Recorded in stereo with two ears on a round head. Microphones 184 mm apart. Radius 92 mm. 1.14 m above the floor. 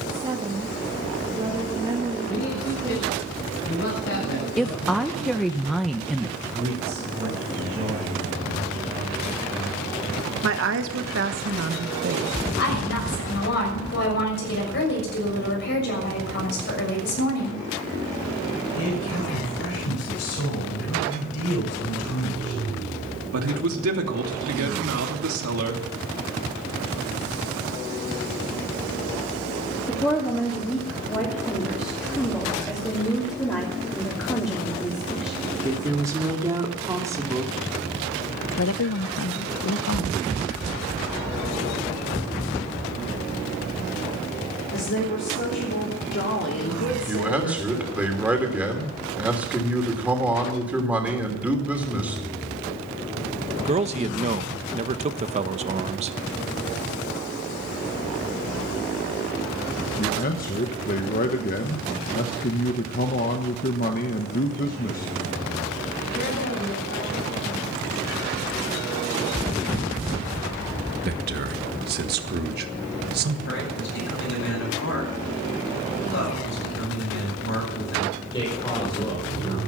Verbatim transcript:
If I carried mine in the boots with joy. My eyes were fastened on her face. I had not set an alarm, though I wanted to get up early to do a little repair job I had promised for early this morning. It captured freshness of soul and ideals of time. But it was difficult to get him out of the cellar. The poor woman's weak white fingers trembled as they moved the knife in the conjuring of these pictures. If there was no doubt possible, let everyone come. As they were searchable, jolly, and good. You answered, they write again, asking you to come on with your money and do business. The girls he had known never took the fellow's arms. You answered, they write again, asking you to come on with your money and do business. Victor, said Scrooge. Some Frank was becoming a man of mark. Love was becoming a man of mark without. Jake Paul's love.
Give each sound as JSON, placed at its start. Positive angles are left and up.
{"t": 0.1, "sound": "a woman speaking", "side_deg": -20, "distance_m": 1.6}
{"t": 2.3, "sound": "a man speaking", "side_deg": 60, "distance_m": 7.5}
{"t": 4.6, "sound": "a woman speaking", "side_deg": 0, "distance_m": 0.6}
{"t": 6.4, "sound": "a man speaking", "side_deg": -15, "distance_m": 7.0}
{"t": 10.4, "sound": "a woman speaking", "side_deg": -65, "distance_m": 1.3}
{"t": 12.6, "sound": "a woman speaking", "side_deg": 55, "distance_m": 6.5}
{"t": 18.8, "sound": "a man speaking", "side_deg": 80, "distance_m": 4.5}
{"t": 23.3, "sound": "a man speaking", "side_deg": -80, "distance_m": 2.5}
{"t": 29.9, "sound": "a woman speaking", "side_deg": 15, "distance_m": 3.0}
{"t": 35.6, "sound": "a woman speaking", "side_deg": -15, "distance_m": 2.5}
{"t": 38.6, "sound": "a woman speaking", "side_deg": 75, "distance_m": 0.6}
{"t": 44.7, "sound": "a woman speaking", "side_deg": 60, "distance_m": 3.0}
{"t": 46.9, "sound": "a man speaking", "side_deg": -5, "distance_m": 3.0}
{"t": 53.6, "sound": "a man speaking", "side_deg": -35, "distance_m": 0.9}
{"t": 59.8, "sound": "a man speaking", "side_deg": 45, "distance_m": 1.1}
{"t": 66.0, "sound": "a woman speaking", "side_deg": 50, "distance_m": 5.5}
{"t": 71.0, "sound": "a man speaking", "side_deg": -50, "distance_m": 1.4}
{"t": 73.5, "sound": "a man speaking", "side_deg": 60, "distance_m": 8.5}
{"t": 78.3, "sound": "a man speaking", "side_deg": 20, "distance_m": 4.5}